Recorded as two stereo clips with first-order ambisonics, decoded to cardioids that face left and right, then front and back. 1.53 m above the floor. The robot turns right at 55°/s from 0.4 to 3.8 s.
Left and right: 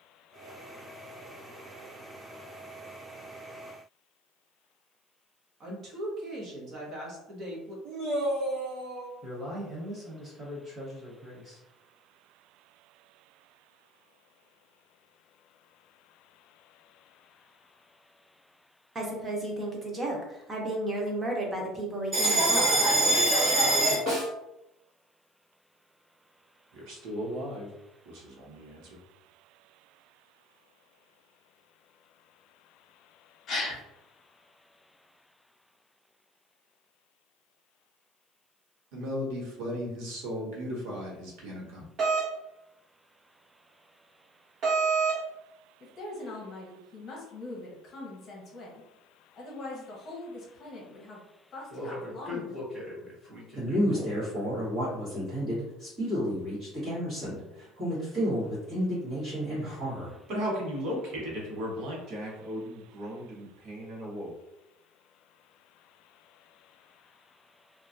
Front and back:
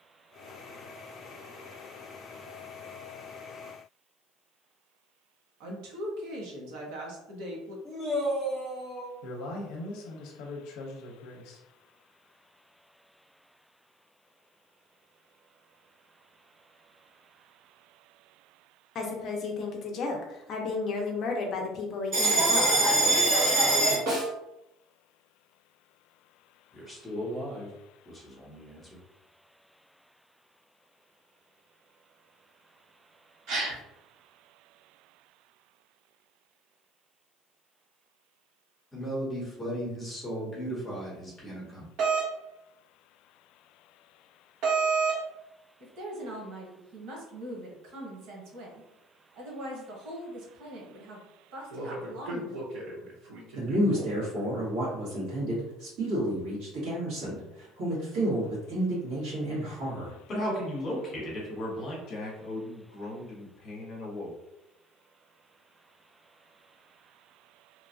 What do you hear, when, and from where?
5.6 s a woman speaking: 150° right, 0.9 m
7.8 s a man speaking: 105° right, 0.9 m
9.2 s a man speaking: 20° right, 0.6 m
18.9 s a woman speaking: 30° right, 0.5 m
22.1 s a bell: 155° right, 1.9 m
24.1 s a snare drum: 145° right, 1.8 m
26.7 s a man speaking: 90° right, 0.9 m
33.5 s a gasp: 140° left, 0.9 m
38.9 s a man speaking: 85° right, 1.1 m
42.0 s a doorbell: 140° right, 0.6 m
45.8 s a woman speaking: 150° left, 1.1 m
51.7 s a man speaking: 170° right, 1.6 m
53.5 s a man speaking: 150° right, 1.5 m
60.3 s a man speaking: 65° right, 1.2 m
62.1 s a man speaking: 50° right, 0.9 m